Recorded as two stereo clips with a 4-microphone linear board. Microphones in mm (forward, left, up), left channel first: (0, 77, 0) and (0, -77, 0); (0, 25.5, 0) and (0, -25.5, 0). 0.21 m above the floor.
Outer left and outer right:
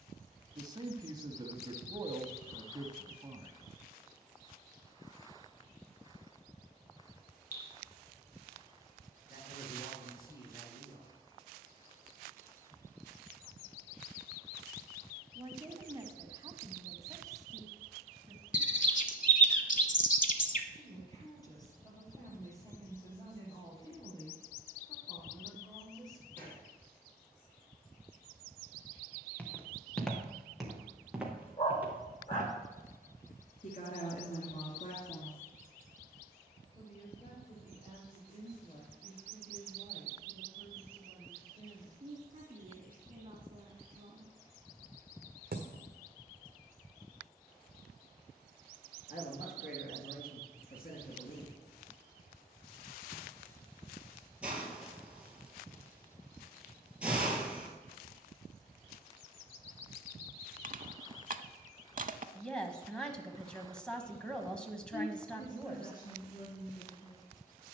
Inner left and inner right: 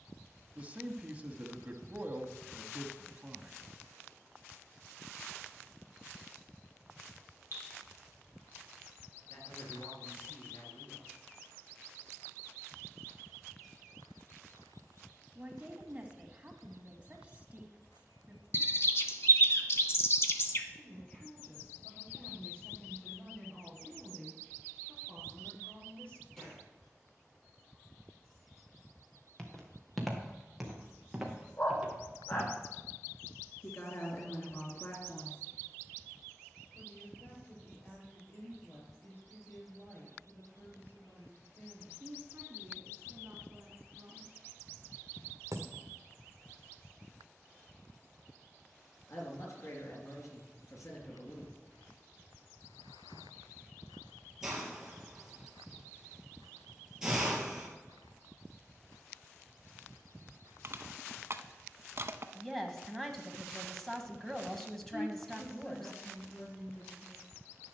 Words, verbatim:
The same pieces that have been broiled are just fine. Därför vill jag ha en sida idag. Why didn't that happen when such speed? The countess of a family second to none in all Italy, a popular Grand Whisper. He got out and went along the platform. From the effect of the acid influx which took his life for the purpose of understanding. He was happy that it came out to last long. I have a much greater admiration for Senator Bellini. Yes, and I took a picture of the saucy girl while she was trying to stop yours.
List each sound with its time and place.
0.6 s a man speaking: 25° right (ahead or behind), 1.0 m
7.5 s dripping: 70° left (ahead or behind), 4.5 m
9.3 s a man speaking: 65° left (ahead or behind), 3.5 m
15.3 s a woman speaking: 20° right (ahead or behind), 1.6 m
18.5 s a bird: 55° left (ahead or behind), 0.9 m
20.7 s a woman speaking: 25° left (ahead or behind), 5 m
26.4 s a gunshot: 15° left (ahead or behind), 5.5 m
29.4 s footsteps: 10° left (ahead or behind), 2.5 m; by 32.5 s 15° right (ahead or behind), 3.5 m
31.6 s a dog barking: 50° left (ahead or behind), 3.5 m
33.6 s a woman speaking: 50° left (ahead or behind), 2.5 m
36.8 s a woman speaking: 40° left (ahead or behind), 4.5 m
42.0 s a woman speaking: 35° right (ahead or behind), 1.9 m
45.5 s a dropped coin: 70° right (ahead or behind), 1.4 m
49.1 s a man speaking: 65° left (ahead or behind), 3.5 m
54.4 s a hiss: 5° right (ahead or behind), 2 m
60.6 s crushing: 55° right (ahead or behind), 0.5 m
62.4 s a woman speaking: 5° left (ahead or behind), 1.2 m
64.9 s a woman speaking: 60° left (ahead or behind), 3 m